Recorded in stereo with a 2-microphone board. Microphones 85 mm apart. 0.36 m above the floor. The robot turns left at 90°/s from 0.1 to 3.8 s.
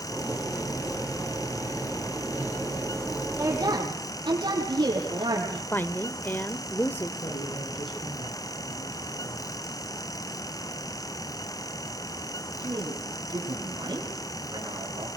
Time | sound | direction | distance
3.4 | a woman speaking | 25° right | 7.5 m
5.7 | a woman speaking | 25° left (ahead or behind) | 0.9 m
7.2 | a man speaking | 75° left (ahead or behind) | 5 m
12.6 | a man speaking | 65° right (ahead or behind) | 6.5 m